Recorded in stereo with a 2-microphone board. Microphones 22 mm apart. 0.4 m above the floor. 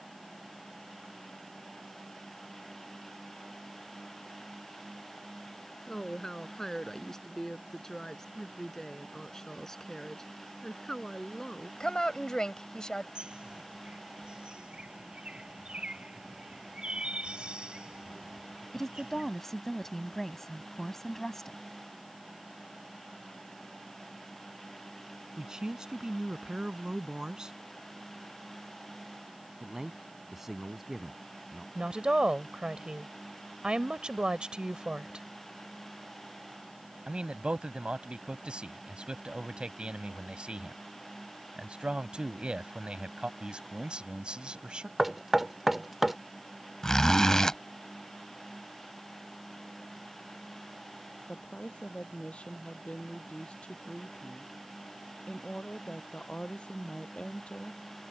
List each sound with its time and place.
5.9 s a woman speaking: 25° left (ahead or behind)
11.8 s a woman speaking: 35° left (ahead or behind)
13.2 s a bird: 50° right (ahead or behind)
18.7 s a woman speaking: 15° left (ahead or behind)
25.4 s a man speaking: 35° right (ahead or behind)
29.6 s a man speaking: 15° right (ahead or behind)
31.8 s a woman speaking: 50° right (ahead or behind)
37.1 s a man speaking: 55° right (ahead or behind)
43.4 s a man speaking: 55° right (ahead or behind)
45.0 s knocking: 10° right (ahead or behind)
46.8 s a zipper: 30° left (ahead or behind)
51.3 s a woman speaking: 70° left (ahead or behind)